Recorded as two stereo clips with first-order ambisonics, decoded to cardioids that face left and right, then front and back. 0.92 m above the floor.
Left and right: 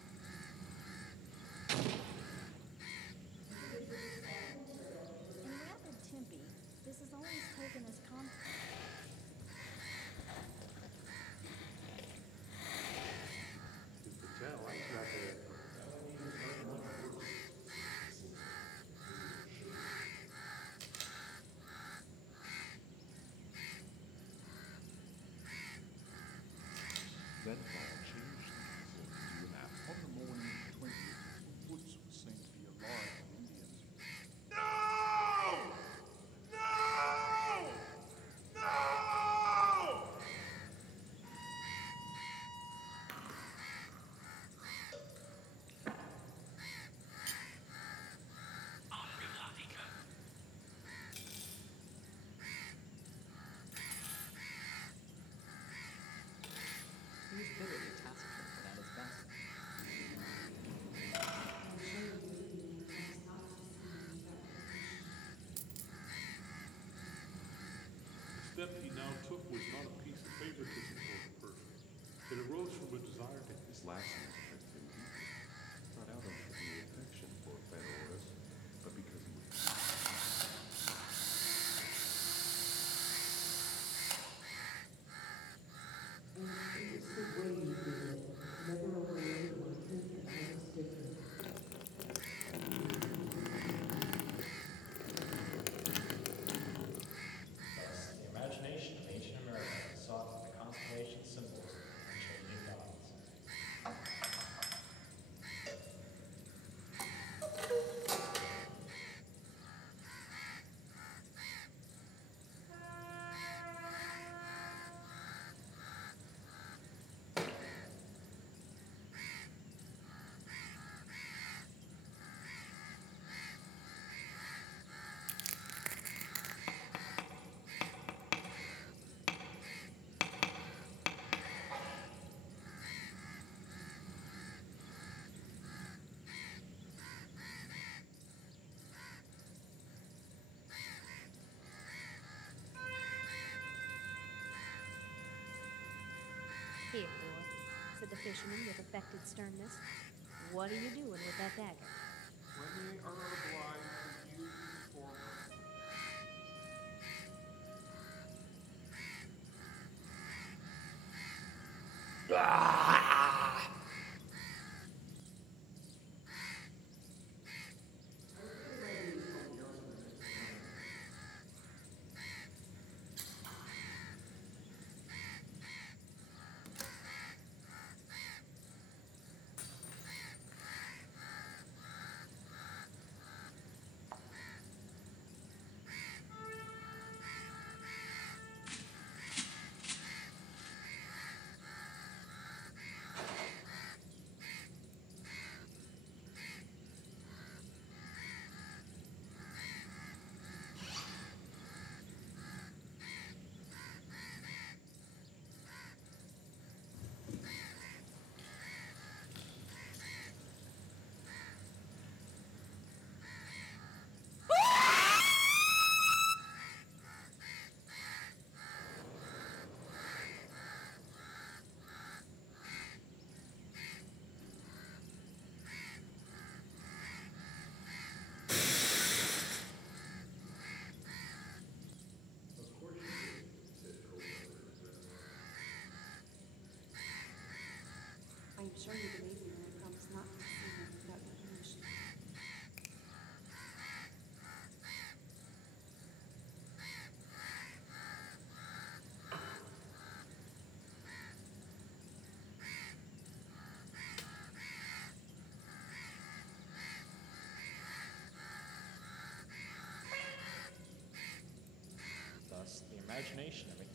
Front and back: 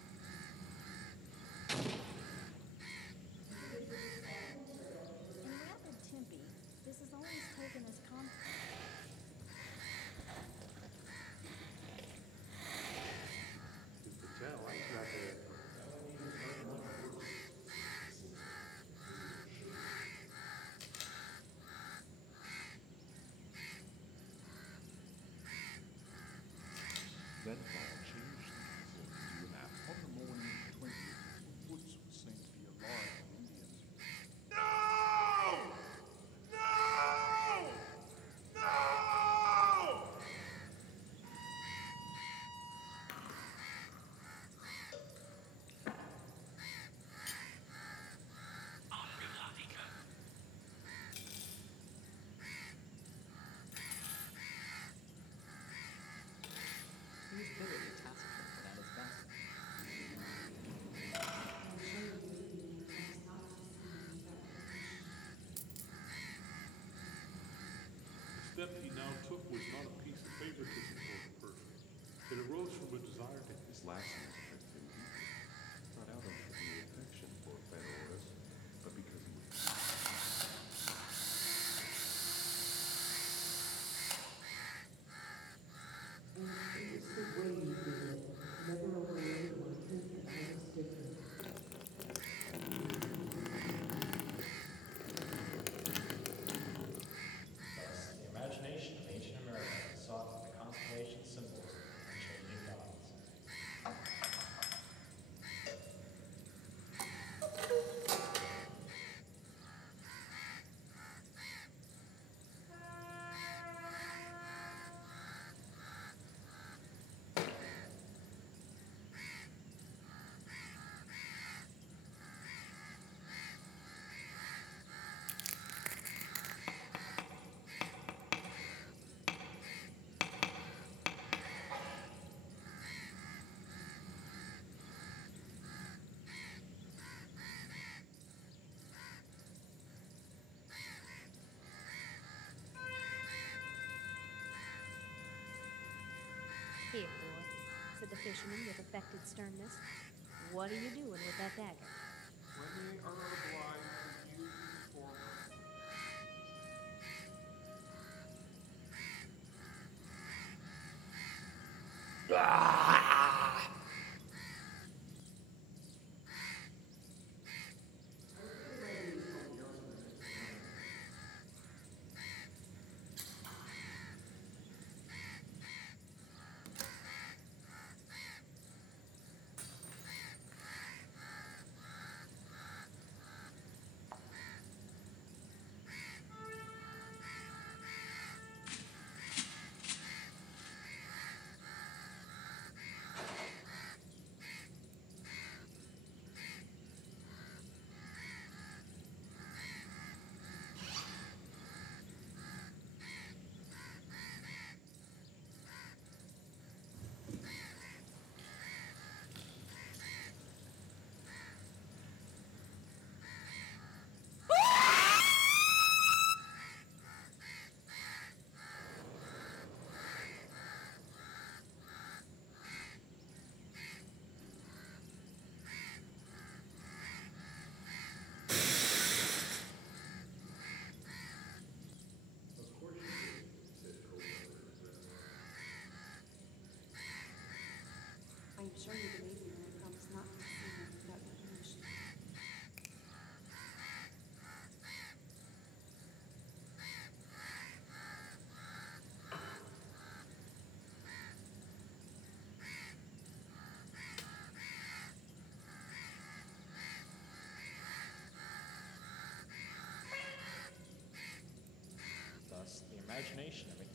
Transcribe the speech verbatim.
In Rapid Tempe, this is always taken as common. Yeah, I like that. That file changed to an app on the morning of the twentieth. The woods were seen to be alive with Indians. No! No! No! He's clearly taciturn without his best. The step he now took was not a piece of favoritism toward the person. It arose from a desire to... His last name had been deep, not out of any affection for Fedorus, but because he was... It's the way you do it. Never a way you want to think that I was different. Thus, the imagination of ancient America sought the constellation symbols and changing gods. Here, boy, said the fisherman with affected sternness. What are you doing with that dagger? When we are obliged to use it for... Ah! I'm sure you believe me when I promise not to see you without your permission. Thus, the imagination of it.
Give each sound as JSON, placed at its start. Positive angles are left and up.
{"t": 1.7, "sound": "an explosion", "azimuth_deg": -95, "distance_m": 0.7}
{"t": 3.5, "sound": "a woman speaking", "azimuth_deg": -145, "distance_m": 8.5}
{"t": 5.4, "sound": "a woman speaking", "azimuth_deg": -10, "distance_m": 1.1}
{"t": 8.4, "sound": "whispering", "azimuth_deg": 115, "distance_m": 0.9}
{"t": 14.1, "sound": "a man speaking", "azimuth_deg": -135, "distance_m": 2.0}
{"t": 15.7, "sound": "a man speaking", "azimuth_deg": -115, "distance_m": 5.0}
{"t": 20.8, "sound": "a camera shutter", "azimuth_deg": -50, "distance_m": 2.0}
{"t": 27.4, "sound": "a man speaking", "azimuth_deg": 105, "distance_m": 0.9}
{"t": 29.9, "sound": "a man speaking", "azimuth_deg": -40, "distance_m": 1.3}
{"t": 34.5, "sound": "a scream", "azimuth_deg": -165, "distance_m": 1.6}
{"t": 41.2, "sound": "a violin", "azimuth_deg": 165, "distance_m": 8.0}
{"t": 43.1, "sound": "chewing", "azimuth_deg": -25, "distance_m": 2.5}
{"t": 44.9, "sound": "a cowbell", "azimuth_deg": 5, "distance_m": 1.8}
{"t": 47.3, "sound": "cutlery clinking", "azimuth_deg": -75, "distance_m": 1.0}
{"t": 48.9, "sound": "whispering", "azimuth_deg": -170, "distance_m": 1.0}
{"t": 51.1, "sound": "cutlery clinking", "azimuth_deg": 20, "distance_m": 3.5}
{"t": 57.3, "sound": "a man speaking", "azimuth_deg": 35, "distance_m": 1.0}
{"t": 59.8, "sound": "a dropped coin", "azimuth_deg": 85, "distance_m": 4.5}
{"t": 61.6, "sound": "a woman speaking", "azimuth_deg": 120, "distance_m": 9.5}
{"t": 65.6, "sound": "a dropped coin", "azimuth_deg": -115, "distance_m": 0.7}
{"t": 68.4, "sound": "a man speaking", "azimuth_deg": -145, "distance_m": 1.8}
{"t": 73.7, "sound": "a man speaking", "azimuth_deg": 30, "distance_m": 1.1}
{"t": 79.5, "sound": "a drill", "azimuth_deg": -120, "distance_m": 3.5}
{"t": 86.3, "sound": "a woman speaking", "azimuth_deg": 150, "distance_m": 3.0}
{"t": 91.4, "sound": "dripping", "azimuth_deg": 65, "distance_m": 0.7}
{"t": 97.8, "sound": "a man speaking", "azimuth_deg": 85, "distance_m": 5.5}
{"t": 103.8, "sound": "a doorbell", "azimuth_deg": -10, "distance_m": 1.3}
{"t": 105.7, "sound": "a cowbell", "azimuth_deg": -5, "distance_m": 1.4}
{"t": 107.0, "sound": "a chime", "azimuth_deg": -165, "distance_m": 1.5}
{"t": 112.7, "sound": "a trumpet", "azimuth_deg": -95, "distance_m": 5.0}
{"t": 117.4, "sound": "a thud", "azimuth_deg": 0, "distance_m": 1.1}
{"t": 125.3, "sound": "crushing", "azimuth_deg": -125, "distance_m": 1.0}
{"t": 126.7, "sound": "tapping", "azimuth_deg": 50, "distance_m": 1.4}
{"t": 131.5, "sound": "a sneeze", "azimuth_deg": -160, "distance_m": 9.5}
{"t": 142.7, "sound": "a trumpet", "azimuth_deg": -50, "distance_m": 5.5}
{"t": 146.9, "sound": "a woman speaking", "azimuth_deg": -125, "distance_m": 0.6}
{"t": 152.6, "sound": "a man speaking", "azimuth_deg": 10, "distance_m": 2.0}
{"t": 155.5, "sound": "a trumpet", "azimuth_deg": -95, "distance_m": 4.0}
{"t": 162.3, "sound": "a scream", "azimuth_deg": -145, "distance_m": 1.0}
{"t": 168.3, "sound": "a man speaking", "azimuth_deg": -125, "distance_m": 10.0}
{"t": 173.2, "sound": "scissors", "azimuth_deg": -125, "distance_m": 6.5}
{"t": 176.7, "sound": "a door slam", "azimuth_deg": -175, "distance_m": 1.2}
{"t": 179.6, "sound": "breaking glass", "azimuth_deg": 115, "distance_m": 4.0}
{"t": 184.1, "sound": "a thud", "azimuth_deg": -110, "distance_m": 1.1}
{"t": 186.3, "sound": "a trumpet", "azimuth_deg": 85, "distance_m": 9.0}
{"t": 188.7, "sound": "a bird", "azimuth_deg": 10, "distance_m": 1.7}
{"t": 193.1, "sound": "a gunshot", "azimuth_deg": -85, "distance_m": 0.8}
{"t": 200.8, "sound": "a zipper", "azimuth_deg": 180, "distance_m": 2.5}
{"t": 206.9, "sound": "running footsteps", "azimuth_deg": 120, "distance_m": 1.8}
{"t": 214.5, "sound": "a scream", "azimuth_deg": 15, "distance_m": 0.6}
{"t": 218.7, "sound": "an explosion", "azimuth_deg": 160, "distance_m": 3.5}
{"t": 222.7, "sound": "a whoosh", "azimuth_deg": 85, "distance_m": 6.0}
{"t": 228.5, "sound": "breaking glass", "azimuth_deg": 165, "distance_m": 0.9}
{"t": 232.6, "sound": "a man speaking", "azimuth_deg": -170, "distance_m": 3.5}
{"t": 238.6, "sound": "a woman speaking", "azimuth_deg": -55, "distance_m": 1.7}
{"t": 242.8, "sound": "a finger snap", "azimuth_deg": 60, "distance_m": 0.8}
{"t": 249.3, "sound": "a piano", "azimuth_deg": -65, "distance_m": 3.0}
{"t": 254.2, "sound": "a snare drum", "azimuth_deg": 40, "distance_m": 1.1}
{"t": 260.0, "sound": "a cat meowing", "azimuth_deg": -65, "distance_m": 7.0}
{"t": 262.5, "sound": "a man speaking", "azimuth_deg": -65, "distance_m": 1.1}